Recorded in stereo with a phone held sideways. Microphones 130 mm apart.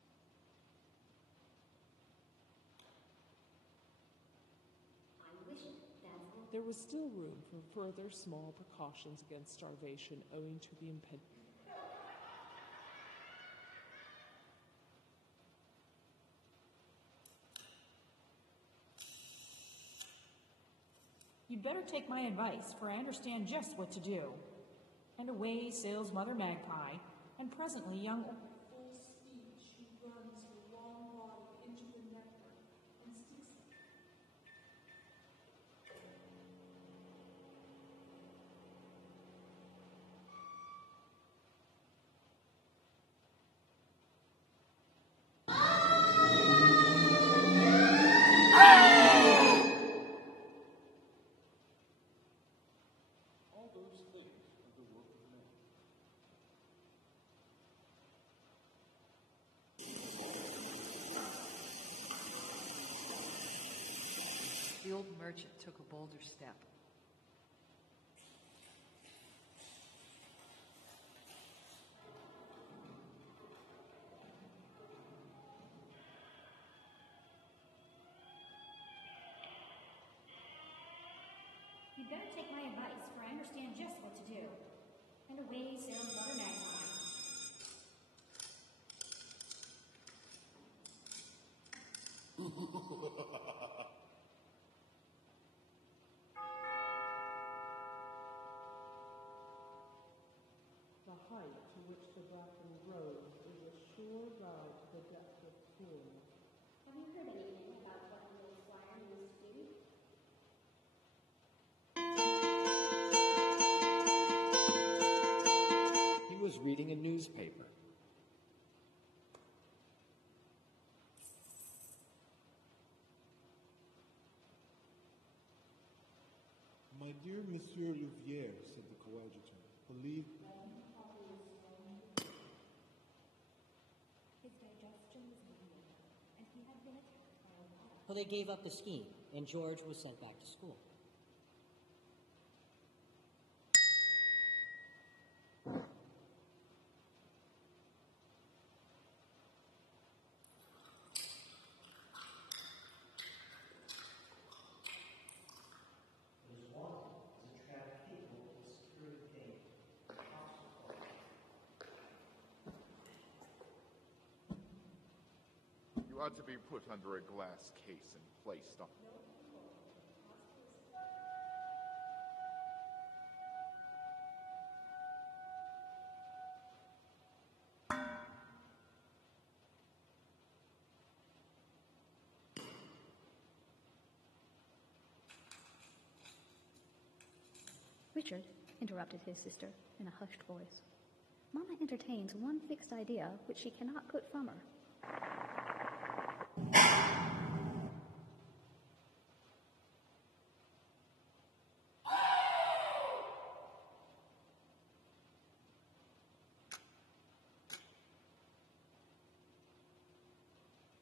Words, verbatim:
There was still room for further small precautions against starvation owing to the impending. You'd better take my advice, for I understand just what to do. And away sails Mother Magpie, and presently young... At full speed, she runs her long body into the nectar and sticks it. The old merchant took a bolder step. You'd better take my advice, for I understand just what to do. And away sails Mother Magpie. The height to which the bracken rose is a sure guide to the depth of fear. Have you heard anything about what the old squire used to do? He was reading a newspaper. My dear Monsieur Louvière, said the coadjutor, believe... His digestion was weak, and he had been attacked by a water. Well, they gave up the scheme, and George was sent back to school. Ought to be put under a glass case and placed on. Richard, interrupted his sister in a hushed voice. Mama entertains one fixed idea which she cannot put from her.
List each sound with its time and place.
2.8 s a pop: 65° right (ahead or behind), 5 m
5.2 s a woman speaking: 75° left (ahead or behind), 4.5 m
6.5 s a woman speaking: 60° left (ahead or behind), 0.5 m
11.3 s laughter: 90° left, 5.5 m
17.2 s a camera shutter: 35° right (ahead or behind), 2 m
21.5 s a woman speaking: 45° left (ahead or behind), 1.0 m
28.4 s a woman speaking: 45° left (ahead or behind), 5 m
33.7 s a microwave: 80° left, 4 m
40.3 s a squeak: 75° left (ahead or behind), 7 m
45.5 s a siren: 50° left (ahead or behind), 3 m; by 49.5 s 55° left (ahead or behind), 5.5 m
48.5 s a scream: 10° right (ahead or behind), 0.8 m
53.5 s a man speaking: 40° right (ahead or behind), 2.5 m
59.8 s frying: 65° right (ahead or behind), 2.5 m
64.8 s a woman speaking: 10° left (ahead or behind), 1.1 m
68.2 s footsteps: 80° left, 6.5 m; by 71.8 s 50° left (ahead or behind), 4.5 m
71.9 s singing: 60° left (ahead or behind), 7.5 m
75.9 s a squeak: 70° right (ahead or behind), 5 m
82.0 s a woman speaking: 70° left (ahead or behind), 3 m
85.9 s a bell: 40° right (ahead or behind), 1.9 m
87.6 s tapping: 10° left (ahead or behind), 3 m
92.4 s laughter: 40° right (ahead or behind), 0.8 m
96.3 s a doorbell: 20° left (ahead or behind), 6.5 m
101.1 s a woman speaking: 65° left (ahead or behind), 1.5 m
106.9 s a woman speaking: 60° left (ahead or behind), 2.5 m
112.0 s a guitar: 10° right (ahead or behind), 0.7 m
116.3 s a man speaking: 50° left (ahead or behind), 0.7 m
119.3 s chopping: 50° right (ahead or behind), 1.9 m
121.2 s keys jangling: 65° left (ahead or behind), 2 m
126.9 s a man speaking: 60° right (ahead or behind), 0.9 m
130.4 s a woman speaking: 60° left (ahead or behind), 4.5 m
132.2 s breaking glass: 30° left (ahead or behind), 0.8 m
134.4 s a woman speaking: 65° left (ahead or behind), 2.5 m
138.1 s a man speaking: 50° right (ahead or behind), 0.8 m
143.7 s a bell: 30° left (ahead or behind), 0.6 m
145.7 s a thud: 25° left (ahead or behind), 0.6 m
150.4 s chewing: 35° left (ahead or behind), 5 m
156.4 s a man speaking: 85° left, 6.5 m
160.1 s footsteps: 30° right (ahead or behind), 3 m; by 163.7 s 45° right (ahead or behind), 4.5 m
162.7 s a whoosh: 35° left (ahead or behind), 0.9 m
166.1 s a man speaking: 10° right (ahead or behind), 0.5 m
169.0 s a woman speaking: 45° left (ahead or behind), 6.5 m
170.9 s a flute: 40° left (ahead or behind), 7 m
177.9 s dishes clattering: 5° right (ahead or behind), 1.5 m
182.6 s breaking glass: 75° left (ahead or behind), 5.5 m
185.3 s a squeak: 5° left (ahead or behind), 3 m
188.2 s a woman speaking: 10° left (ahead or behind), 0.6 m
195.0 s boiling: 5° left (ahead or behind), 0.5 m
196.6 s a clap: 85° right, 1.1 m
202.1 s a scream: 45° left (ahead or behind), 8 m
206.7 s a camera shutter: 30° left (ahead or behind), 0.6 m